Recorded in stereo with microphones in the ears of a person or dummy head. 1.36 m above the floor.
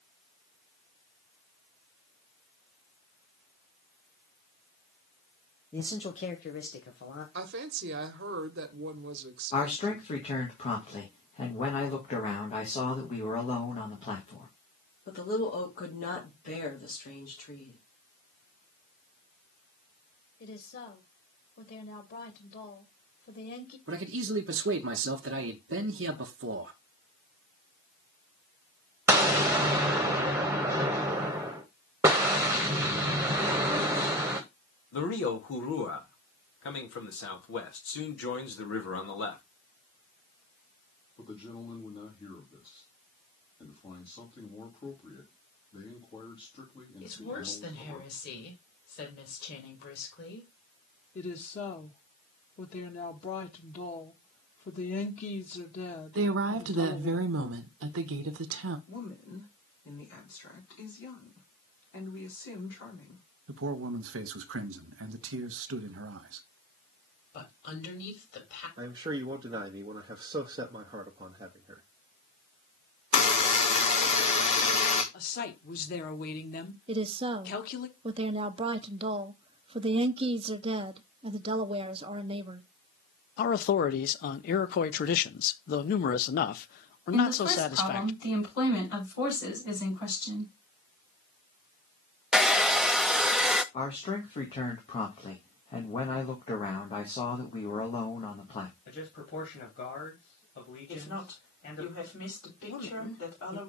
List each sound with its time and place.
5.7 s a man speaking: centre (ahead or behind), 0.6 m; by 7.2 s 60° left (ahead or behind), 1.8 m
7.3 s a woman speaking: 55° right (ahead or behind), 1.1 m
9.5 s a man speaking: 30° left (ahead or behind), 1.5 m
15.1 s a woman speaking: 40° left (ahead or behind), 3 m
20.4 s a woman speaking: 65° left (ahead or behind), 2.5 m
23.9 s a man speaking: 60° right (ahead or behind), 0.7 m
29.1 s an explosion: 20° right (ahead or behind), 1.4 m
34.9 s a man speaking: 65° left (ahead or behind), 1.9 m
41.2 s a man speaking: 20° left (ahead or behind), 2.5 m
47.0 s a woman speaking: 70° left (ahead or behind), 2.5 m
51.1 s a woman speaking: 50° left (ahead or behind), 1.2 m
56.1 s a woman speaking: 80° right, 0.8 m
58.9 s a woman speaking: 60° left (ahead or behind), 4 m
63.5 s a man speaking: 80° right, 1.0 m
67.3 s a woman speaking: 75° left (ahead or behind), 4 m
68.8 s a man speaking: 20° right (ahead or behind), 0.7 m
73.1 s a buzzer: 30° left (ahead or behind), 1.0 m
75.1 s a woman speaking: 60° left (ahead or behind), 1.4 m
76.9 s a woman speaking: 25° right (ahead or behind), 0.7 m
83.4 s a man speaking: 60° left (ahead or behind), 0.8 m
87.1 s a woman speaking: 60° left (ahead or behind), 5 m
92.3 s a hair dryer: 5° left (ahead or behind), 0.6 m
93.7 s a man speaking: 20° left (ahead or behind), 1.3 m
98.9 s a man speaking: 65° left (ahead or behind), 2.5 m
100.9 s a woman speaking: 65° left (ahead or behind), 5 m
102.7 s a woman speaking: 75° left (ahead or behind), 1.4 m